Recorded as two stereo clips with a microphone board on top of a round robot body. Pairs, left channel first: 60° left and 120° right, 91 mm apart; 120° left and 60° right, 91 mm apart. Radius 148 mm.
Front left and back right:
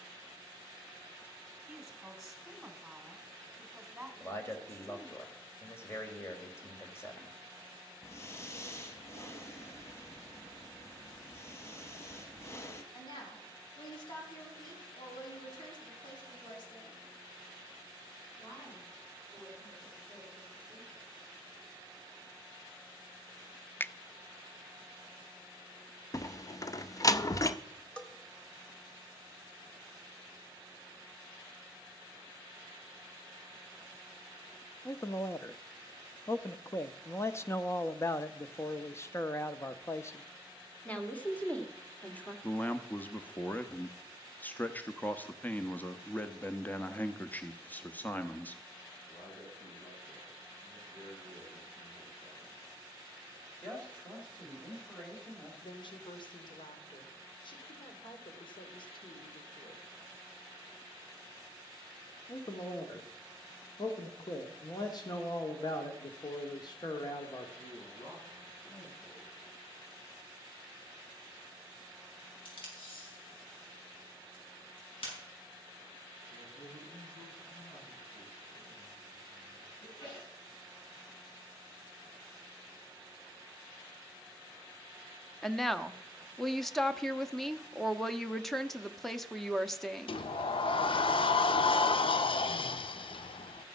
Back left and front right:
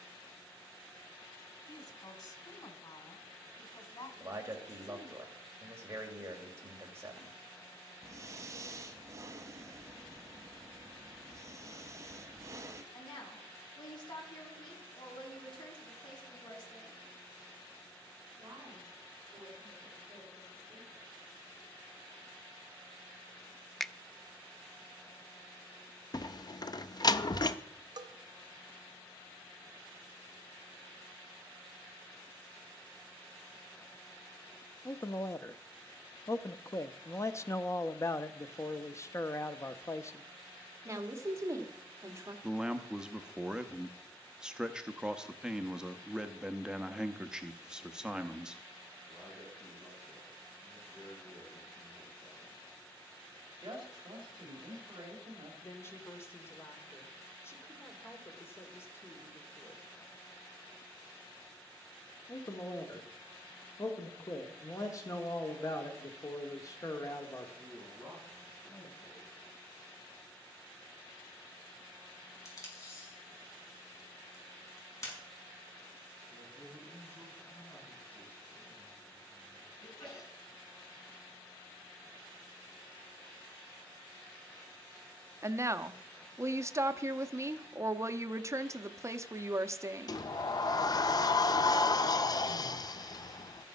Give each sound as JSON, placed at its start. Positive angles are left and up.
{"t": 1.6, "sound": "a woman speaking", "azimuth_deg": 155, "distance_m": 2.0}
{"t": 4.2, "sound": "a man speaking", "azimuth_deg": 0, "distance_m": 2.5}
{"t": 8.0, "sound": "breathing", "azimuth_deg": 0, "distance_m": 0.6}
{"t": 12.9, "sound": "a woman speaking", "azimuth_deg": 85, "distance_m": 4.5}
{"t": 18.4, "sound": "a woman speaking", "azimuth_deg": -5, "distance_m": 6.0}
{"t": 23.8, "sound": "a finger snap", "azimuth_deg": 35, "distance_m": 0.5}
{"t": 26.1, "sound": "a door slam", "azimuth_deg": 95, "distance_m": 0.8}
{"t": 28.0, "sound": "a bell", "azimuth_deg": -20, "distance_m": 1.1}
{"t": 34.9, "sound": "a man speaking", "azimuth_deg": 95, "distance_m": 0.8}
{"t": 40.9, "sound": "a woman speaking", "azimuth_deg": -10, "distance_m": 2.0}
{"t": 42.4, "sound": "a man speaking", "azimuth_deg": 10, "distance_m": 0.9}
{"t": 49.1, "sound": "a man speaking", "azimuth_deg": 50, "distance_m": 5.5}
{"t": 53.6, "sound": "a man speaking", "azimuth_deg": -15, "distance_m": 2.5}
{"t": 55.6, "sound": "a woman speaking", "azimuth_deg": 60, "distance_m": 2.0}
{"t": 62.3, "sound": "a man speaking", "azimuth_deg": 80, "distance_m": 1.5}
{"t": 67.6, "sound": "a man speaking", "azimuth_deg": 50, "distance_m": 7.5}
{"t": 72.5, "sound": "tape being pulled", "azimuth_deg": 65, "distance_m": 6.0}
{"t": 76.3, "sound": "a man speaking", "azimuth_deg": 55, "distance_m": 6.5}
{"t": 79.8, "sound": "a sneeze", "azimuth_deg": 85, "distance_m": 6.5}
{"t": 85.4, "sound": "a woman speaking", "azimuth_deg": -25, "distance_m": 0.9}
{"t": 90.1, "sound": "a sliding door", "azimuth_deg": 75, "distance_m": 0.6}